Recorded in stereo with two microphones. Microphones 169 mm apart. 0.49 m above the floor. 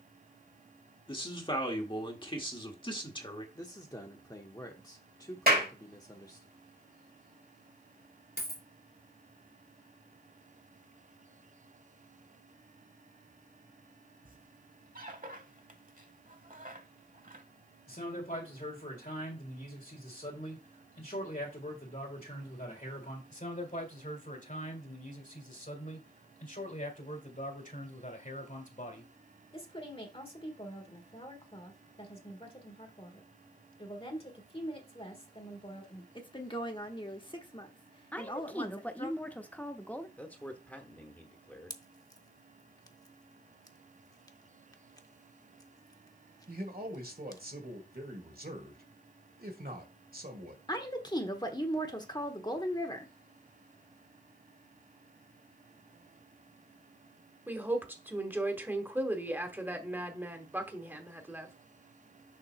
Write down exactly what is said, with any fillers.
This is valuable in cases of dysentery. This is done in plain words, too plain to be misunderstood. The sound of their pipes is heard for a time, then the music ceases suddenly, and shortly afterward the dog returns without a hair upon. The sound of their pipes is heard for a time, then the music ceases suddenly, and shortly afterward the dog returns without a hair upon its body. This pudding may also be boiled in a flour cloth that has been wetted in hot water. It will then take a few minutes less than when boiled in. It's been going on nearly six months. I all at once, what you mortals call the golden... That's worth patenting, he declared. He had always thought Sybil very reserved, if not somewhat. I am the king of what you mortals call the Golden River. We hoped to enjoy tranquility after that madman Buckingham had left.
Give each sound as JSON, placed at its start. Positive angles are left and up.
{"t": 1.1, "sound": "a man speaking", "side_deg": 30, "distance_m": 1.2}
{"t": 3.5, "sound": "a man speaking", "side_deg": 20, "distance_m": 0.8}
{"t": 5.5, "sound": "a clap", "side_deg": -60, "distance_m": 2.0}
{"t": 8.4, "sound": "a dropped coin", "side_deg": 85, "distance_m": 2.0}
{"t": 14.2, "sound": "a squeak", "side_deg": -55, "distance_m": 0.8}
{"t": 17.9, "sound": "a man speaking", "side_deg": 50, "distance_m": 2.0}
{"t": 23.3, "sound": "a man speaking", "side_deg": 50, "distance_m": 1.8}
{"t": 29.5, "sound": "a woman speaking", "side_deg": 35, "distance_m": 1.5}
{"t": 36.1, "sound": "a woman speaking", "side_deg": 30, "distance_m": 0.9}
{"t": 38.1, "sound": "a woman speaking", "side_deg": 10, "distance_m": 0.7}
{"t": 40.2, "sound": "a man speaking", "side_deg": 10, "distance_m": 0.9}
{"t": 41.7, "sound": "a pop", "side_deg": 20, "distance_m": 0.6}
{"t": 46.5, "sound": "a man speaking", "side_deg": -60, "distance_m": 1.5}
{"t": 50.7, "sound": "a woman speaking", "side_deg": 25, "distance_m": 0.9}
{"t": 57.5, "sound": "a woman speaking", "side_deg": -10, "distance_m": 1.1}